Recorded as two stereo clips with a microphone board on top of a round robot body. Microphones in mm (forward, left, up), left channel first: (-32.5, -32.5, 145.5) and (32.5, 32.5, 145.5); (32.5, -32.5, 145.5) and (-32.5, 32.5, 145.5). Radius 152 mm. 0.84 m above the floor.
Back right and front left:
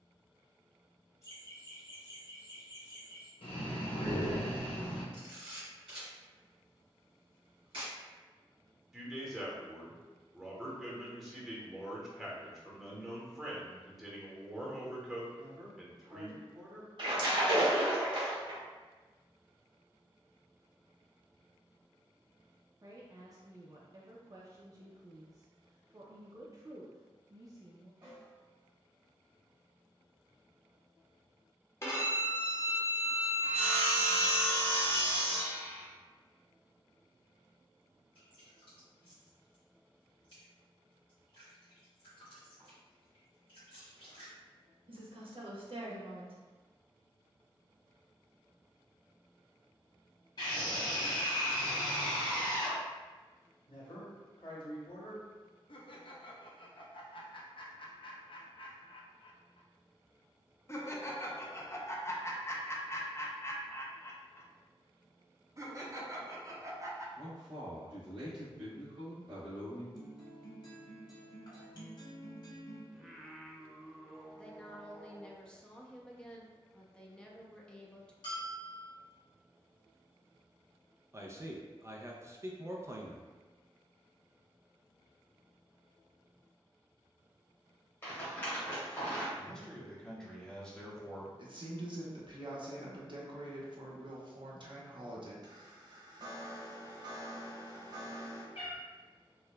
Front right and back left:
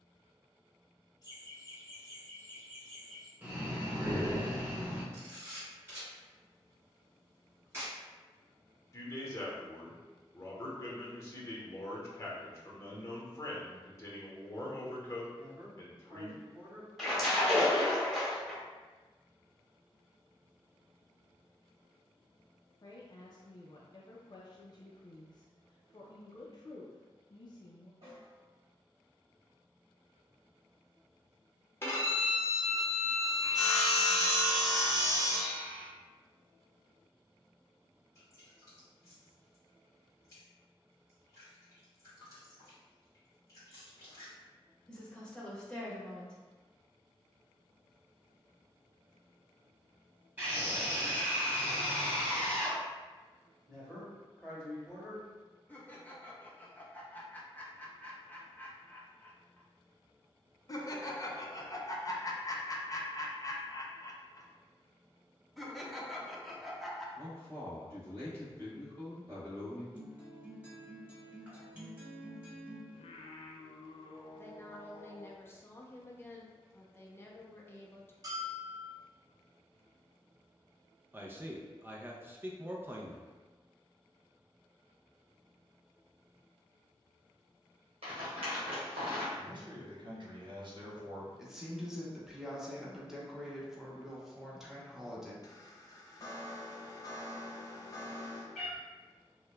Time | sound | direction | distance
1.2 | laughter | 80° right | 1.8 m
3.4 | breathing | 155° right | 0.9 m
5.1 | a camera shutter | 70° left | 1.8 m
8.9 | a man speaking | 40° right | 1.1 m
15.3 | a man speaking | 75° left | 1.7 m
17.0 | a splash | 45° left | 1.5 m
22.8 | a woman speaking | 5° right | 0.5 m
28.0 | a snare drum | 95° left | 1.7 m
31.8 | a violin | 95° right | 1.1 m
33.4 | sawing | 50° left | 1.0 m
38.1 | dripping | 100° right | 1.4 m
44.9 | a woman speaking | 35° left | 1.0 m
50.4 | a scream | 155° right | 1.4 m
53.7 | a man speaking | 125° right | 1.8 m
55.7 | laughter | 115° right | 0.9 m
60.7 | laughter | 85° right | 0.7 m
65.6 | laughter | 45° left | 1.0 m
67.2 | a man speaking | 80° left | 1.9 m
69.9 | a guitar | 155° right | 1.4 m
72.9 | singing | 45° right | 0.5 m
74.3 | a woman speaking | 65° right | 0.7 m
78.2 | a bell | 175° right | 0.5 m
81.1 | a man speaking | 85° left | 0.6 m
88.0 | a rattle | 155° left | 0.9 m
89.3 | a man speaking | 145° left | 1.2 m
91.4 | a woman speaking | 50° left | 1.0 m
95.4 | a chime | 5° left | 0.9 m
98.5 | a cat meowing | 135° right | 0.8 m